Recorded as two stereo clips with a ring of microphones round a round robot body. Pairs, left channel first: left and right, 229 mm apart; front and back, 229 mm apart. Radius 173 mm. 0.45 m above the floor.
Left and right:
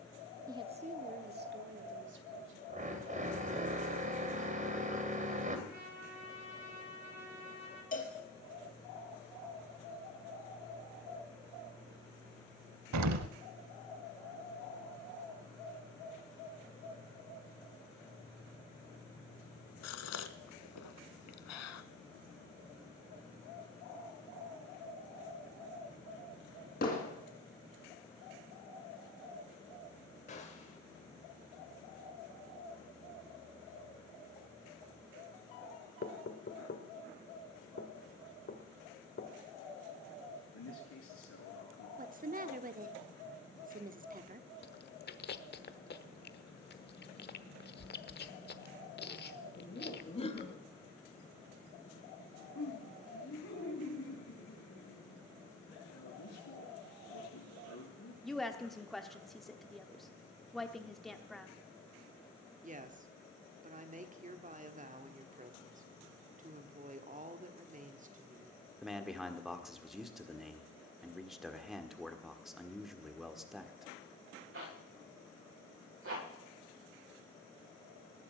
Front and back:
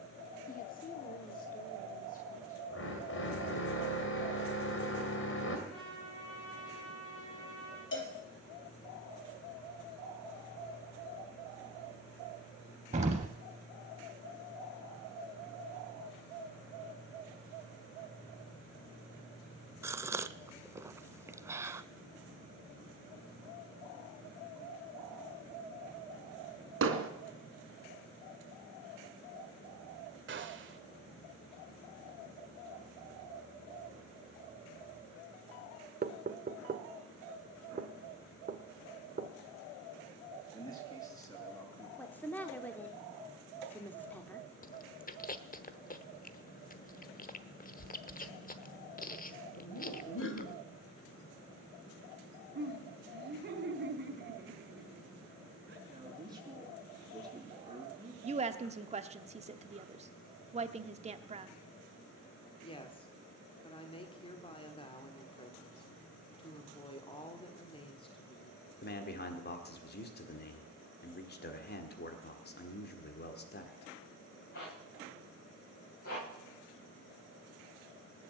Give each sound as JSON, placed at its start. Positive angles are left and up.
{"t": 0.5, "sound": "a woman speaking", "azimuth_deg": -20, "distance_m": 0.8}
{"t": 2.7, "sound": "a drill", "azimuth_deg": -35, "distance_m": 2.5}
{"t": 5.7, "sound": "a trumpet", "azimuth_deg": -55, "distance_m": 8.5}
{"t": 7.9, "sound": "a cowbell", "azimuth_deg": 35, "distance_m": 4.5}
{"t": 12.9, "sound": "an explosion", "azimuth_deg": -110, "distance_m": 0.6}
{"t": 19.8, "sound": "a gasp", "azimuth_deg": 100, "distance_m": 0.7}
{"t": 26.8, "sound": "hammering", "azimuth_deg": 150, "distance_m": 2.5}
{"t": 30.3, "sound": "a gunshot", "azimuth_deg": 150, "distance_m": 1.5}
{"t": 36.0, "sound": "knocking", "azimuth_deg": 135, "distance_m": 1.4}
{"t": 40.5, "sound": "a man speaking", "azimuth_deg": 75, "distance_m": 7.5}
{"t": 42.0, "sound": "a woman speaking", "azimuth_deg": -80, "distance_m": 0.9}
{"t": 44.6, "sound": "chewing", "azimuth_deg": 50, "distance_m": 1.1}
{"t": 49.5, "sound": "laughter", "azimuth_deg": 25, "distance_m": 2.5}
{"t": 52.5, "sound": "laughter", "azimuth_deg": 140, "distance_m": 3.5}
{"t": 55.9, "sound": "a man speaking", "azimuth_deg": 110, "distance_m": 7.0}
{"t": 58.2, "sound": "a woman speaking", "azimuth_deg": 180, "distance_m": 1.0}
{"t": 62.6, "sound": "a woman speaking", "azimuth_deg": -55, "distance_m": 1.5}
{"t": 68.8, "sound": "a man speaking", "azimuth_deg": 0, "distance_m": 1.8}
{"t": 74.5, "sound": "a zipper", "azimuth_deg": -65, "distance_m": 9.0}